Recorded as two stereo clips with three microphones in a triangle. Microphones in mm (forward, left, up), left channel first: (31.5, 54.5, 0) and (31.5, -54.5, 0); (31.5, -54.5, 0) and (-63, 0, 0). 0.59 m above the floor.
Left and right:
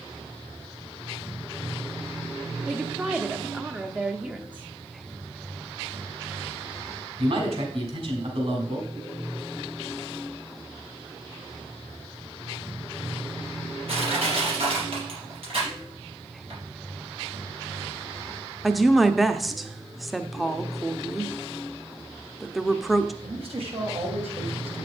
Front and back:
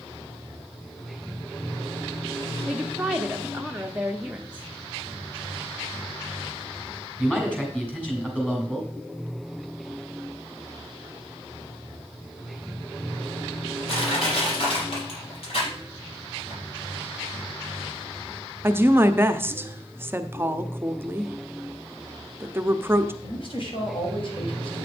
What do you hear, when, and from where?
2.7 s a woman speaking: 150° right, 0.7 m
7.2 s a man speaking: 110° right, 3 m
13.9 s crushing: 60° right, 5 m
18.6 s a woman speaking: straight behind, 0.7 m
23.2 s a man speaking: 65° right, 3 m